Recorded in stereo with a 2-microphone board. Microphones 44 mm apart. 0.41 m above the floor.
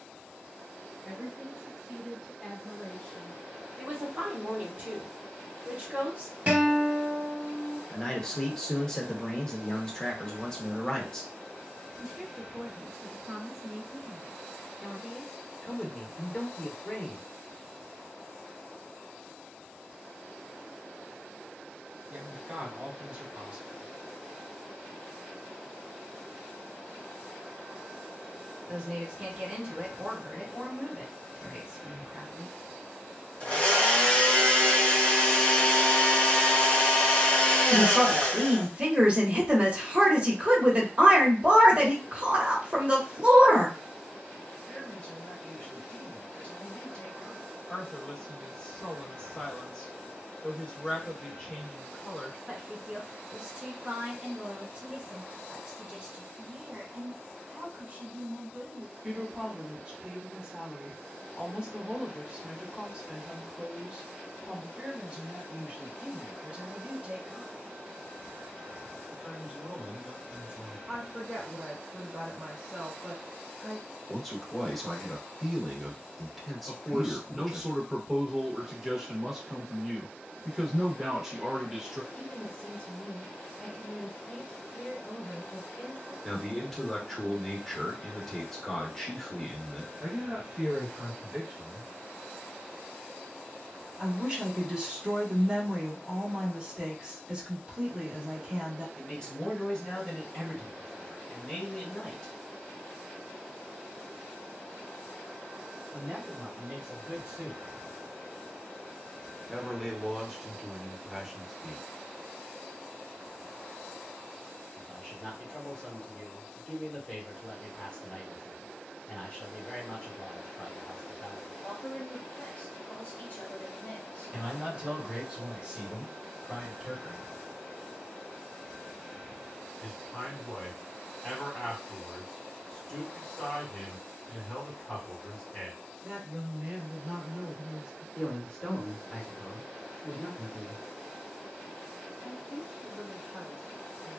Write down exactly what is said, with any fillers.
Everything succeeded to admiration. It was a fine morning, too. Which goes? A night of sleep soon set the brains of the young trappers once more to rights. In strict accordance with the promise made to him, Darby, come with me and don't be afraid. Yet with God, all things are possible. Those natives can't get into it, or hurt it, or move it, Terry explained proudly. He saw the clean fingers and hit them as hard as he could with an iron bar that he caught up from the floor. Pyramids are not usually king makers, and they do take time. Arthur listened in sullen silence, though his rapidly changing color. But Frithiof was too fine and loyal to listen to such suggestions from her, and how could she do more good? Peter Pavlovich paid him a salary, almost the whole of which Smerdjakov spent on clothes. Well, pyramids are not usually king makers, and they do take time. Sometimes Roland got them for him. I forget what I've heard about it myself, but I... Once or twice I had a feeling of intense fear. Of course, no sort of proposal or suggestion must come from you, because no doubt she already distrusted... Even it seemed to me I could note a faint, clear odor of innocent... Now the intellectual nature imitates God chiefly in that... I do not fear a contradiction. I wish I could destroy the memory of all my mistakes as completely as I can. That it makes more noise now than it ever did before, and mainly at night. The neck of mutton makes a good soup. Everleigh launched into an impassioned speech. If I should not be troublesome to you, do me the favor to let me pass the night with you, and I shall be very much obliged by your hospitality. Offer and request cross each other in the mix. Can I not tell grapes when I see them? Cried Turpin. His kind wife, ever afterwards, stood beside him and held a cup over his head. That young man did not know his... Stealing stones, I suppose, was nothing to you. At this, your little house was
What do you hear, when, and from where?
1.0 s a woman speaking: 30° right (ahead or behind), 1.5 m; by 3.4 s 20° left (ahead or behind), 1.4 m
3.8 s a woman speaking: 30° right (ahead or behind), 1.4 m
6.5 s a guitar: 35° right (ahead or behind), 1.7 m
7.9 s a man speaking: 15° left (ahead or behind), 0.7 m
12.0 s a woman speaking: 5° right (ahead or behind), 0.9 m
15.6 s a man speaking: 30° left (ahead or behind), 0.9 m
22.1 s a man speaking: 30° right (ahead or behind), 1.2 m
28.7 s a woman speaking: 30° right (ahead or behind), 1.8 m
33.4 s a blender: 30° left (ahead or behind), 1.0 m
37.7 s a woman speaking: 30° right (ahead or behind), 1.2 m
44.6 s a man speaking: 30° left (ahead or behind), 1.4 m
47.7 s a woman speaking: 20° left (ahead or behind), 0.9 m
52.5 s a woman speaking: 25° right (ahead or behind), 1.9 m
56.4 s a woman speaking: 40° right (ahead or behind), 1.6 m
59.0 s a woman speaking: 25° right (ahead or behind), 1.3 m
64.7 s a man speaking: 30° right (ahead or behind), 1.7 m
69.1 s a man speaking: 30° right (ahead or behind), 1.6 m
70.9 s a woman speaking: 15° right (ahead or behind), 1.1 m
74.1 s a man speaking: centre (ahead or behind), 0.8 m
76.7 s a man speaking: 10° right (ahead or behind), 0.8 m
82.1 s a woman speaking: 35° left (ahead or behind), 1.4 m
86.2 s a man speaking: 10° left (ahead or behind), 0.9 m
90.0 s a man speaking: 30° right (ahead or behind), 2 m
94.0 s a woman speaking: 20° right (ahead or behind), 1.5 m
99.0 s a man speaking: 25° left (ahead or behind), 1.8 m
105.9 s a man speaking: 30° right (ahead or behind), 1.8 m
109.5 s a man speaking: 10° right (ahead or behind), 0.8 m
114.8 s a man speaking: 25° left (ahead or behind), 1.2 m
121.6 s a woman speaking: 40° left (ahead or behind), 1.0 m
124.3 s a man speaking: 20° right (ahead or behind), 1.9 m
129.8 s a man speaking: 10° left (ahead or behind), 1.7 m
136.0 s a woman speaking: 20° right (ahead or behind), 0.8 m
138.2 s a man speaking: 25° left (ahead or behind), 1.2 m
142.2 s a woman speaking: 20° right (ahead or behind), 1.8 m